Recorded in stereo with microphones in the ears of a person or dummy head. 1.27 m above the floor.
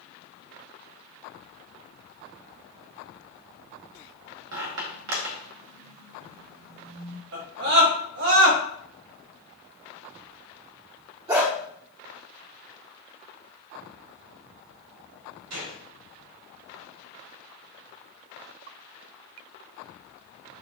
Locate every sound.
4.5 s a squeak: 65° right (ahead or behind), 0.8 m
7.3 s a scream: 60° right (ahead or behind), 1.6 m
11.3 s a dog barking: 25° right (ahead or behind), 1.0 m
15.5 s a gunshot: 80° right, 2 m